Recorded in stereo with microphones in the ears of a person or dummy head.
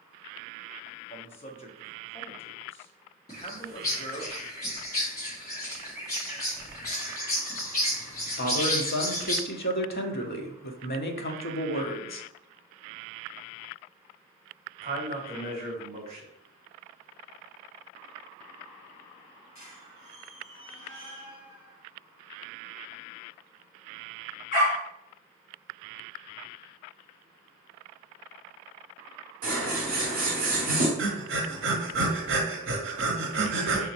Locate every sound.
1.1 s a man speaking: 25° left (ahead or behind), 0.9 m
3.3 s a bird: 30° left (ahead or behind), 1.3 m
8.4 s a man speaking: 45° left (ahead or behind), 0.6 m
14.8 s a man speaking: 30° right (ahead or behind), 2.0 m
19.6 s a squeak: 40° left (ahead or behind), 1.6 m
24.5 s a dog barking: 60° left (ahead or behind), 1.6 m
29.4 s scissors: 40° right (ahead or behind), 1.2 m
31.0 s breathing: 65° right (ahead or behind), 0.6 m